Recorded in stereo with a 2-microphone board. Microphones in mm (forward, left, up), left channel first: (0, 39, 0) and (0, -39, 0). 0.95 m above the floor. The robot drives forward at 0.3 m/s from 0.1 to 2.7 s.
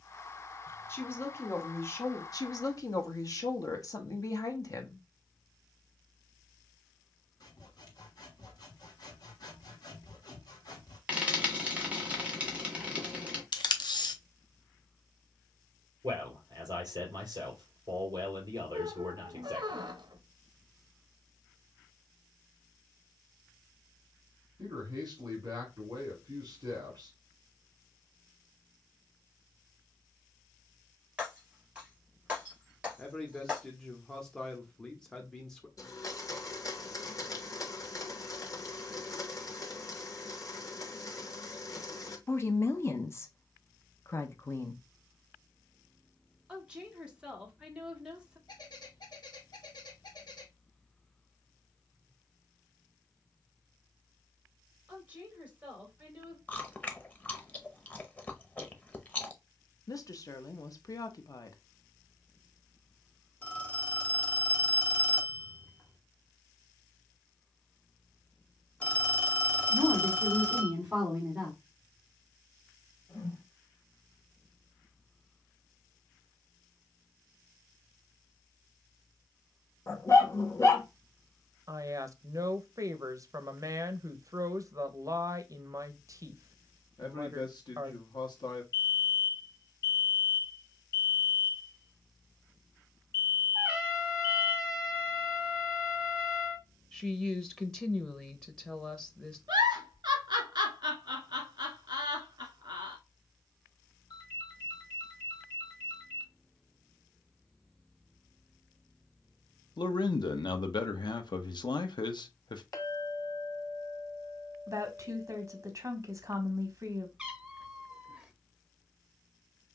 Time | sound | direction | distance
0.9 | a woman speaking | 35° left (ahead or behind) | 1.0 m
2.3 | a woman speaking | 50° left (ahead or behind) | 1.0 m
7.4 | sawing | 60° left (ahead or behind) | 1.4 m
11.1 | frying | 20° right (ahead or behind) | 1.4 m
13.5 | tape being pulled | 70° left (ahead or behind) | 0.6 m
16.0 | a man speaking | 60° right (ahead or behind) | 3 m
18.7 | a squeak | 70° right (ahead or behind) | 0.8 m
24.6 | a man speaking | 55° right (ahead or behind) | 2 m
31.2 | breaking glass | 20° right (ahead or behind) | 2 m
33.0 | a man speaking | 10° left (ahead or behind) | 0.9 m
35.8 | a blender | 45° left (ahead or behind) | 1.0 m
42.3 | a woman speaking | 35° left (ahead or behind) | 0.5 m
46.5 | a woman speaking | 15° right (ahead or behind) | 1.4 m
48.5 | a bird | 65° left (ahead or behind) | 1.0 m
54.9 | a woman speaking | 25° right (ahead or behind) | 3 m
56.5 | chewing | 20° left (ahead or behind) | 0.7 m
59.9 | a woman speaking | 50° left (ahead or behind) | 0.7 m
63.4 | a phone ringing | 20° left (ahead or behind) | 1.5 m
69.7 | a woman speaking | 10° right (ahead or behind) | 2 m
73.1 | a whoosh | 50° left (ahead or behind) | 1.7 m
79.9 | a dog barking | 40° left (ahead or behind) | 1.2 m
81.7 | a woman speaking | 45° right (ahead or behind) | 0.6 m
87.0 | a man speaking | 65° left (ahead or behind) | 1.2 m
88.7 | a fire alarm | 45° left (ahead or behind) | 1.6 m
93.5 | a trumpet | 10° right (ahead or behind) | 0.8 m
96.9 | a woman speaking | 10° left (ahead or behind) | 0.6 m
99.5 | a giggle | 65° right (ahead or behind) | 1.6 m
104.1 | a ringtone | 85° left | 1.9 m
109.8 | a man speaking | 70° left (ahead or behind) | 0.7 m
112.7 | a clink | 55° left (ahead or behind) | 1.6 m
114.7 | a woman speaking | 45° right (ahead or behind) | 1.0 m
117.2 | a cat meowing | 10° right (ahead or behind) | 0.7 m